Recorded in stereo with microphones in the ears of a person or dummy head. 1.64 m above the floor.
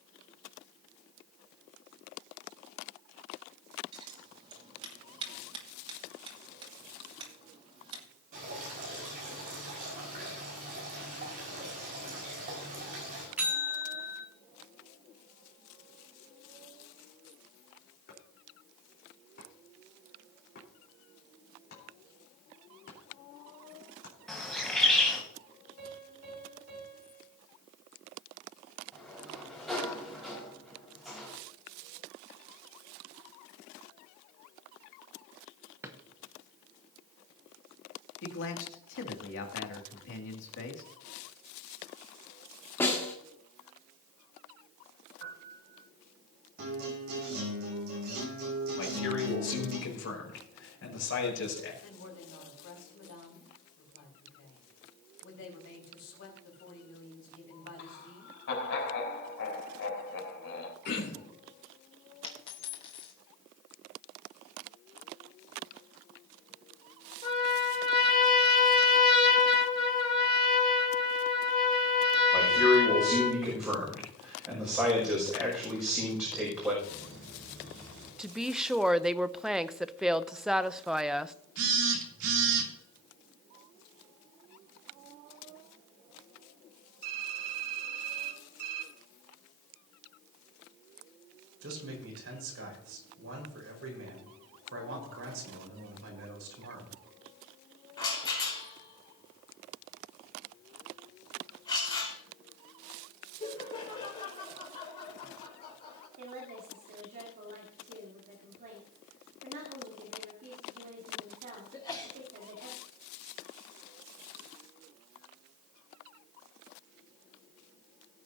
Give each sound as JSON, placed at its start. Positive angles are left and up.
{"t": 3.9, "sound": "scissors", "side_deg": -35, "distance_m": 2.5}
{"t": 8.3, "sound": "dripping", "side_deg": -45, "distance_m": 5.5}
{"t": 13.4, "sound": "a bell", "side_deg": -15, "distance_m": 0.9}
{"t": 18.1, "sound": "chopping", "side_deg": 50, "distance_m": 4.0}
{"t": 24.3, "sound": "a bird", "side_deg": 0, "distance_m": 2.0}
{"t": 25.8, "sound": "a piano", "side_deg": -55, "distance_m": 6.5}
{"t": 28.9, "sound": "a sliding door", "side_deg": 0, "distance_m": 4.5}
{"t": 35.8, "sound": "a drawer", "side_deg": -20, "distance_m": 1.2}
{"t": 38.2, "sound": "a man speaking", "side_deg": 60, "distance_m": 2.5}
{"t": 42.8, "sound": "a snare drum", "side_deg": 10, "distance_m": 1.8}
{"t": 45.2, "sound": "a piano", "side_deg": -75, "distance_m": 5.0}
{"t": 46.6, "sound": "a guitar", "side_deg": -55, "distance_m": 7.0}
{"t": 48.8, "sound": "a man speaking", "side_deg": 65, "distance_m": 5.0}
{"t": 51.8, "sound": "a woman speaking", "side_deg": 65, "distance_m": 5.5}
{"t": 57.8, "sound": "laughter", "side_deg": 60, "distance_m": 4.5}
{"t": 60.9, "sound": "throat clearing", "side_deg": 55, "distance_m": 3.0}
{"t": 62.2, "sound": "a dropped coin", "side_deg": 25, "distance_m": 1.2}
{"t": 67.2, "sound": "a trumpet", "side_deg": 30, "distance_m": 2.5}
{"t": 72.3, "sound": "a man speaking", "side_deg": -15, "distance_m": 5.5}
{"t": 76.8, "sound": "laughter", "side_deg": -75, "distance_m": 7.0}
{"t": 78.2, "sound": "a woman speaking", "side_deg": -10, "distance_m": 0.6}
{"t": 81.6, "sound": "a phone buzzing", "side_deg": -85, "distance_m": 3.0}
{"t": 87.0, "sound": "typing on a keyboard", "side_deg": -55, "distance_m": 2.0}
{"t": 91.6, "sound": "a man speaking", "side_deg": -85, "distance_m": 4.5}
{"t": 98.0, "sound": "a rattle", "side_deg": 20, "distance_m": 4.0}
{"t": 103.4, "sound": "laughter", "side_deg": 25, "distance_m": 5.0}
{"t": 106.2, "sound": "a woman speaking", "side_deg": -50, "distance_m": 2.0}
{"t": 111.7, "sound": "a sneeze", "side_deg": 15, "distance_m": 1.7}